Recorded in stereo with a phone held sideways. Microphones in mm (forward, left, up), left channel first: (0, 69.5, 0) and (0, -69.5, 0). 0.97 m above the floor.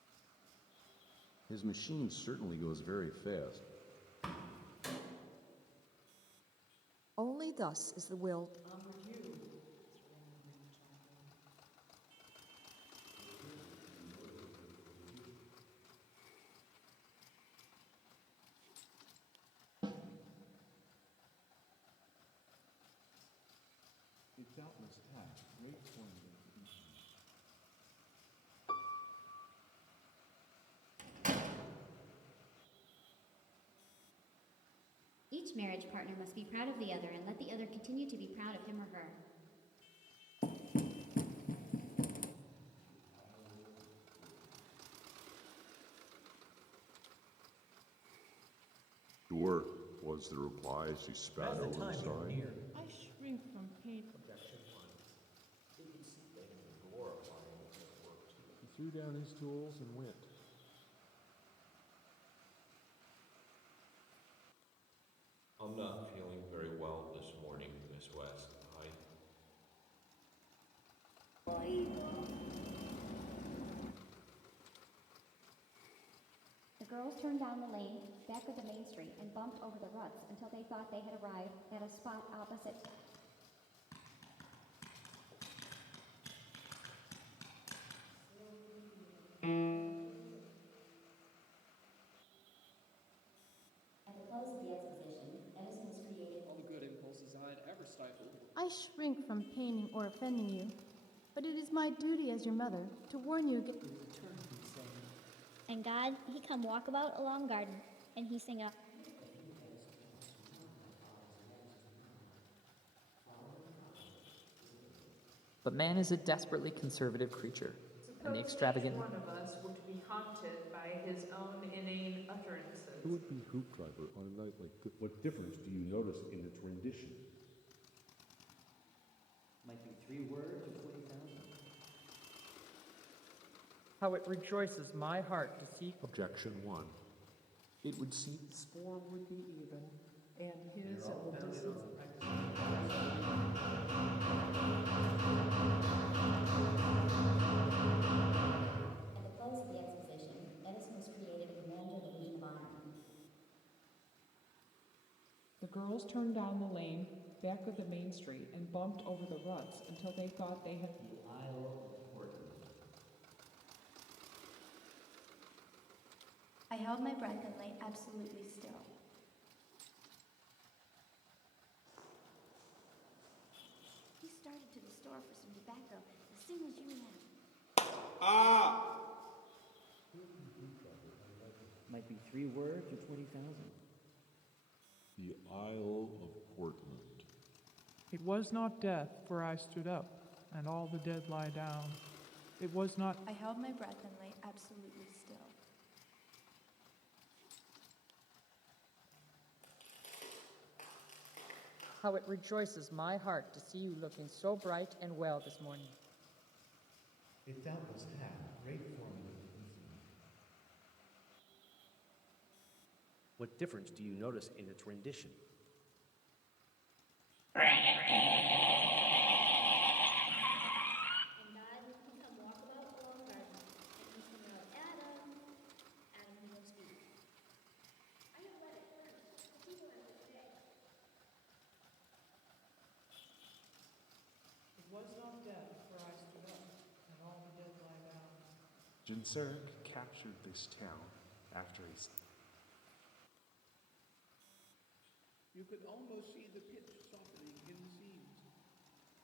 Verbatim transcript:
His machine certainly goes very fast. Only thus is the will. It doubtless had great splendor. Each marriage partner must be proud of the other and let the other continue to be proud of him or her. Sure, was the reply as he spat over the sign. I shrink from pain. Objection one. Did you see that in the glorifying his work too? He threw down his tools and went. I'm not feeling very well this morning, Miss West. I... The girls turned down the lane, back of the main street, and bumped over the ruts until they thought they had arrived at a spot opposite. I shrink from paining or offending you, but it is my duty as your mother to warn you against. And God, he come walk about along garden, and he sing up. But man is a desperately conservative creature, and the extravagant. One of us would be haunted by his own inane utterances. Who would be Hoopdriver on a night like this? What difference do you notice in its rendition? Might be three words or twenty thousand. How it rejoices my heart to see. Objection one. It would seem the score would be even, and his and the distance. At the close of the exposition, Edison was created a commander of the Legion of Honor. The girls turned down the lane back of the main street and bumped over the ruts until they thought they had the Isle of Portland. I held my breath and lay absolutely still. He started to the store for some tobacco as soon as you left. Ah! Might be three words or twenty thousand. The Isle of Portland. It was not death, for I stood up, and all the dead lie down. It was not... I held my breath and lay absolutely still. How it rejoices my heart to see you looking so bright and well this morning. It doubtless had great formative influence. What difference do you notice in its rendition? And God can come walk about along garden, and he can yell, Adam, Adam he will speak. I have let it burn. The people are today. It was not death, for I stood up, and all the dead lie down. Genseric captured this town after his... You could almost see the pitch softening in the seams.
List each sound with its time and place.
1.5 s a man speaking: 30° left (ahead or behind), 0.7 m
4.2 s a door slam: centre (ahead or behind), 3.5 m
7.2 s a woman speaking: 30° right (ahead or behind), 0.5 m
8.6 s a woman speaking: 50° left (ahead or behind), 4.5 m
13.2 s a man speaking: 5° right (ahead or behind), 8 m
19.8 s a snare drum: 35° right (ahead or behind), 1.7 m
24.4 s a man speaking: 45° left (ahead or behind), 1.5 m
28.7 s a piano: 40° left (ahead or behind), 0.6 m
31.0 s a door slam: 70° right (ahead or behind), 1.4 m
35.3 s a woman speaking: 65° right (ahead or behind), 1.8 m
40.4 s knocking: 80° left, 0.7 m
42.8 s a man speaking: 55° left (ahead or behind), 7.5 m
49.3 s a man speaking: 30° right (ahead or behind), 0.6 m
51.4 s a man speaking: 20° right (ahead or behind), 3.5 m
52.7 s a woman speaking: 55° right (ahead or behind), 1.4 m
54.1 s a man speaking: 30° right (ahead or behind), 3 m
56.4 s a man speaking: 55° right (ahead or behind), 4 m
58.6 s a man speaking: 35° left (ahead or behind), 0.7 m
65.6 s a man speaking: 55° right (ahead or behind), 3 m
71.5 s a toilet flushing: 70° left (ahead or behind), 0.7 m
76.8 s a woman speaking: 35° right (ahead or behind), 1.5 m
82.8 s tapping: 20° left (ahead or behind), 5 m
88.1 s a woman speaking: 20° right (ahead or behind), 5 m
89.4 s a piano: 60° left (ahead or behind), 1.0 m
94.1 s a woman speaking: 50° right (ahead or behind), 9 m
96.5 s a man speaking: 75° right (ahead or behind), 1.9 m
98.6 s a woman speaking: 30° left (ahead or behind), 0.7 m
103.8 s a man speaking: 40° right (ahead or behind), 2.5 m
105.7 s a woman speaking: 50° right (ahead or behind), 0.6 m
108.8 s a woman speaking: 70° left (ahead or behind), 9 m
115.7 s a man speaking: 30° left (ahead or behind), 0.7 m
118.0 s a woman speaking: 15° right (ahead or behind), 4.5 m
123.0 s a man speaking: 40° right (ahead or behind), 0.6 m
125.0 s a man speaking: 75° left (ahead or behind), 1.1 m
129.6 s a man speaking: 5° right (ahead or behind), 3 m
134.0 s a woman speaking: 15° right (ahead or behind), 0.8 m
136.0 s a man speaking: 35° right (ahead or behind), 0.9 m
138.5 s a woman speaking: 20° left (ahead or behind), 1.8 m
140.8 s a man speaking: 70° right (ahead or behind), 6 m
142.2 s hammering: 55° right (ahead or behind), 7 m
149.2 s a woman speaking: 40° left (ahead or behind), 5.5 m
155.6 s a woman speaking: 45° left (ahead or behind), 1.2 m
161.0 s a man speaking: 55° right (ahead or behind), 7.5 m
166.7 s a woman speaking: 5° left (ahead or behind), 2.5 m
171.8 s footsteps: 25° right (ahead or behind), 7 m; by 174.1 s 40° right (ahead or behind), 7 m
174.2 s a woman speaking: 5° left (ahead or behind), 2 m
177.8 s a scream: 50° left (ahead or behind), 1.9 m
180.1 s a man speaking: 70° left (ahead or behind), 3.5 m
181.9 s a man speaking: 75° right (ahead or behind), 1.0 m
185.2 s a man speaking: 45° left (ahead or behind), 0.9 m
188.1 s a woman speaking: 10° left (ahead or behind), 0.5 m
193.3 s a woman speaking: centre (ahead or behind), 1.5 m
199.1 s footsteps: 60° left (ahead or behind), 4 m; by 201.9 s 65° left (ahead or behind), 6 m
202.0 s a woman speaking: 30° right (ahead or behind), 0.5 m
207.5 s a man speaking: 70° left (ahead or behind), 4 m
213.4 s a man speaking: 5° right (ahead or behind), 0.8 m
217.6 s a scream: 15° left (ahead or behind), 1.5 m
221.4 s a woman speaking: 80° left, 3.5 m
228.3 s a woman speaking: 80° left, 4 m
234.8 s a woman speaking: 85° right, 3.5 m
239.1 s a man speaking: 35° left (ahead or behind), 1.3 m
242.2 s a ringtone: 40° right (ahead or behind), 0.8 m
245.5 s a man speaking: 80° left, 1.9 m